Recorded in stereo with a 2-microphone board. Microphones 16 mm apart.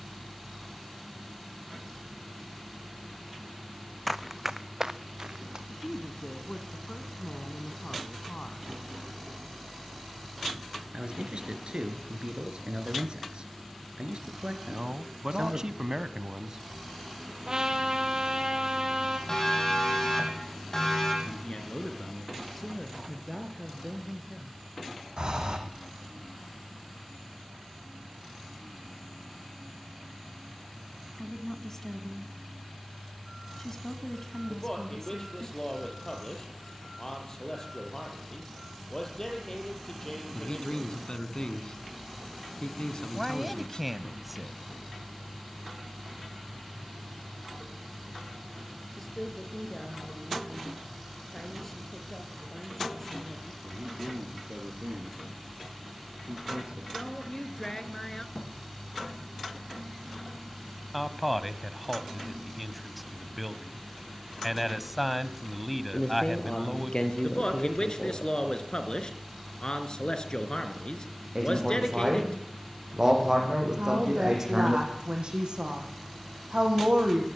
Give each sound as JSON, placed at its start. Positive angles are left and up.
{"t": 4.1, "sound": "running footsteps", "side_deg": 5, "distance_m": 1.0}
{"t": 5.7, "sound": "a woman speaking", "side_deg": 55, "distance_m": 1.9}
{"t": 10.9, "sound": "a man speaking", "side_deg": -65, "distance_m": 4.5}
{"t": 14.7, "sound": "a man speaking", "side_deg": -40, "distance_m": 1.2}
{"t": 17.5, "sound": "a trumpet", "side_deg": -40, "distance_m": 4.0}
{"t": 19.3, "sound": "a siren", "side_deg": 30, "distance_m": 8.0}
{"t": 21.2, "sound": "a man speaking", "side_deg": 60, "distance_m": 3.0}
{"t": 22.6, "sound": "a man speaking", "side_deg": 10, "distance_m": 4.0}
{"t": 25.2, "sound": "breathing", "side_deg": -55, "distance_m": 5.0}
{"t": 31.2, "sound": "a woman speaking", "side_deg": 25, "distance_m": 2.0}
{"t": 34.5, "sound": "a man speaking", "side_deg": 30, "distance_m": 7.5}
{"t": 40.3, "sound": "a man speaking", "side_deg": 50, "distance_m": 2.5}
{"t": 43.1, "sound": "a man speaking", "side_deg": -5, "distance_m": 1.0}
{"t": 49.0, "sound": "a woman speaking", "side_deg": 20, "distance_m": 4.5}
{"t": 53.6, "sound": "a man speaking", "side_deg": -75, "distance_m": 5.5}
{"t": 56.9, "sound": "a woman speaking", "side_deg": 25, "distance_m": 3.0}
{"t": 58.4, "sound": "a thud", "side_deg": 80, "distance_m": 5.0}
{"t": 60.9, "sound": "a man speaking", "side_deg": -5, "distance_m": 1.3}
{"t": 65.9, "sound": "a man speaking", "side_deg": 70, "distance_m": 4.0}
{"t": 67.2, "sound": "a man speaking", "side_deg": 50, "distance_m": 3.5}
{"t": 71.3, "sound": "a man speaking", "side_deg": -25, "distance_m": 9.0}
{"t": 73.8, "sound": "a woman speaking", "side_deg": -60, "distance_m": 8.5}